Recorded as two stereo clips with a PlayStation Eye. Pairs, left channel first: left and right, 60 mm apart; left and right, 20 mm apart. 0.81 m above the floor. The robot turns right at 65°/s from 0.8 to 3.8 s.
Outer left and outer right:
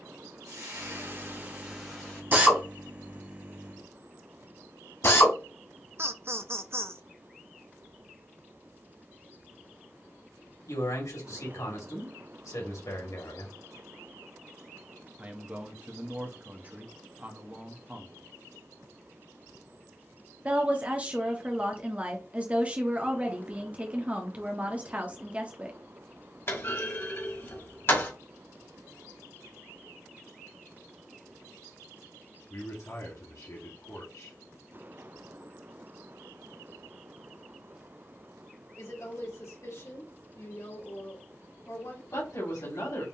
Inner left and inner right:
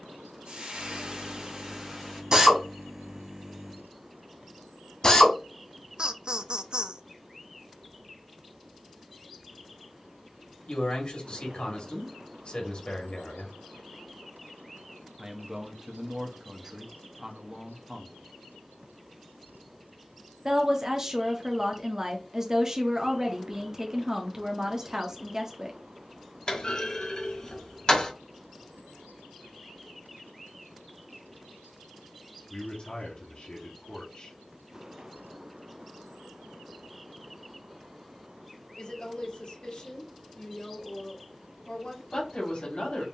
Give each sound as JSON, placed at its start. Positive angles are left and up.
{"t": 0.5, "sound": "frying", "azimuth_deg": -75, "distance_m": 2.0}
{"t": 2.3, "sound": "a drill", "side_deg": -30, "distance_m": 1.5}
{"t": 6.0, "sound": "laughter", "side_deg": -45, "distance_m": 0.5}
{"t": 10.7, "sound": "a man speaking", "side_deg": 70, "distance_m": 2.0}
{"t": 15.2, "sound": "a man speaking", "side_deg": -25, "distance_m": 1.0}
{"t": 20.4, "sound": "a woman speaking", "side_deg": -25, "distance_m": 0.8}
{"t": 26.5, "sound": "a clunk", "side_deg": 45, "distance_m": 1.9}
{"t": 32.5, "sound": "a man speaking", "side_deg": 55, "distance_m": 1.6}
{"t": 38.8, "sound": "a woman speaking", "side_deg": 65, "distance_m": 3.0}
{"t": 42.1, "sound": "a woman speaking", "side_deg": 70, "distance_m": 2.0}